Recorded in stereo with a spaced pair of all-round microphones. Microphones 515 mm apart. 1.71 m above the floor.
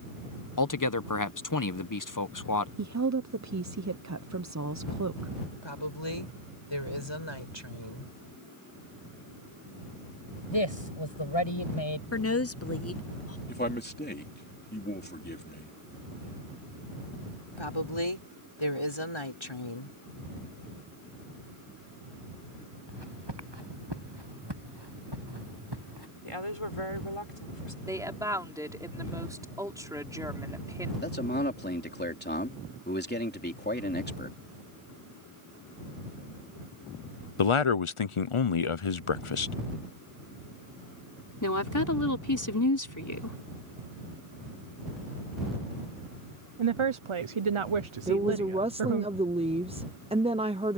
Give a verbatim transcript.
Altogether, perhaps twenty of the beast folk squad. He held up the piece he had cut from Saul's cloak. Probably there is a night train. This was the ready it made for Nosebleed. If I mistake, he will forgive me. Probably there is a night train. The others were very reluctant. They abounded in the most ultra-German opinion. That's a monoplane, declared Tom, who was getting to be quite an expert. The latter was thinking only of his breakfast. Now, I've got a little piece of news for you. In the first place, he did not wish to see Lydia. There was a rustling of the leaves, and then I heard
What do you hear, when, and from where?
0.6 s a man speaking: 40° left (ahead or behind)
2.8 s a woman speaking: 35° right (ahead or behind)
5.6 s a woman speaking: 55° left (ahead or behind)
10.5 s a man speaking: 55° left (ahead or behind)
12.1 s a woman speaking: 30° left (ahead or behind)
13.5 s a man speaking: 20° left (ahead or behind)
17.6 s a woman speaking: 65° left (ahead or behind)
22.9 s footsteps: 50° right (ahead or behind)
26.2 s a woman speaking: 80° left
27.9 s a woman speaking: 5° right (ahead or behind)
31.0 s a man speaking: 20° left (ahead or behind)
37.4 s a man speaking: 70° left (ahead or behind)
41.4 s a woman speaking: 35° left (ahead or behind)
46.6 s a woman speaking: 70° right (ahead or behind)
48.1 s a woman speaking: 10° right (ahead or behind)